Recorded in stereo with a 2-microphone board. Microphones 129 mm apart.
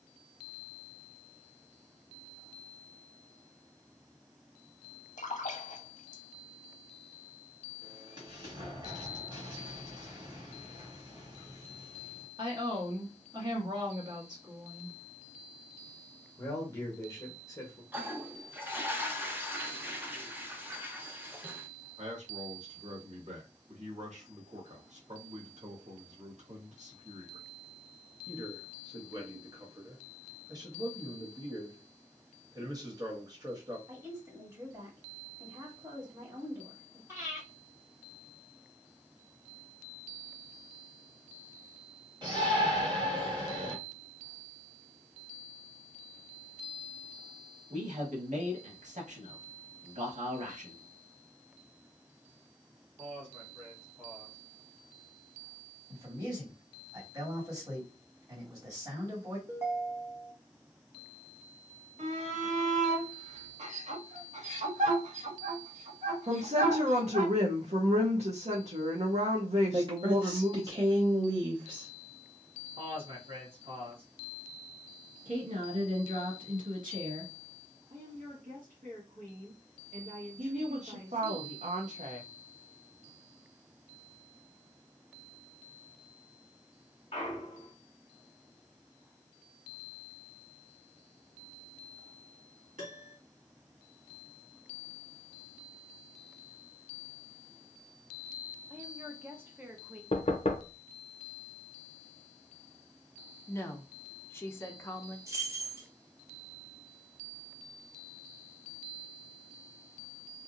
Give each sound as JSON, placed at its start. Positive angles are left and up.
{"t": 5.2, "sound": "a splash", "side_deg": 70, "distance_m": 0.6}
{"t": 7.8, "sound": "an explosion", "side_deg": -35, "distance_m": 1.8}
{"t": 12.4, "sound": "a woman speaking", "side_deg": -30, "distance_m": 1.5}
{"t": 16.4, "sound": "a man speaking", "side_deg": 25, "distance_m": 1.2}
{"t": 17.9, "sound": "a toilet flushing", "side_deg": -15, "distance_m": 0.6}
{"t": 22.0, "sound": "a man speaking", "side_deg": -60, "distance_m": 1.6}
{"t": 28.3, "sound": "a man speaking", "side_deg": -30, "distance_m": 1.3}
{"t": 33.9, "sound": "a woman speaking", "side_deg": -20, "distance_m": 1.8}
{"t": 37.1, "sound": "breathing", "side_deg": -20, "distance_m": 1.5}
{"t": 42.2, "sound": "a shout", "side_deg": -30, "distance_m": 1.9}
{"t": 47.7, "sound": "a man speaking", "side_deg": -65, "distance_m": 1.2}
{"t": 53.0, "sound": "a man speaking", "side_deg": 0, "distance_m": 1.1}
{"t": 55.9, "sound": "a man speaking", "side_deg": -25, "distance_m": 2.0}
{"t": 59.5, "sound": "a ringtone", "side_deg": -20, "distance_m": 0.9}
{"t": 62.0, "sound": "a shout", "side_deg": -65, "distance_m": 1.6}
{"t": 66.3, "sound": "a woman speaking", "side_deg": -55, "distance_m": 0.7}
{"t": 69.7, "sound": "a woman speaking", "side_deg": -40, "distance_m": 0.6}
{"t": 72.8, "sound": "a man speaking", "side_deg": -40, "distance_m": 1.4}
{"t": 75.2, "sound": "a woman speaking", "side_deg": -85, "distance_m": 1.9}
{"t": 77.9, "sound": "a woman speaking", "side_deg": -80, "distance_m": 1.3}
{"t": 80.4, "sound": "a woman speaking", "side_deg": -65, "distance_m": 0.6}
{"t": 87.1, "sound": "a clunk", "side_deg": 50, "distance_m": 0.9}
{"t": 92.8, "sound": "a piano", "side_deg": -80, "distance_m": 1.6}
{"t": 98.7, "sound": "a woman speaking", "side_deg": -15, "distance_m": 0.8}
{"t": 100.1, "sound": "knocking", "side_deg": 50, "distance_m": 0.5}
{"t": 103.5, "sound": "a woman speaking", "side_deg": 20, "distance_m": 0.7}
{"t": 105.3, "sound": "keys jangling", "side_deg": -20, "distance_m": 0.9}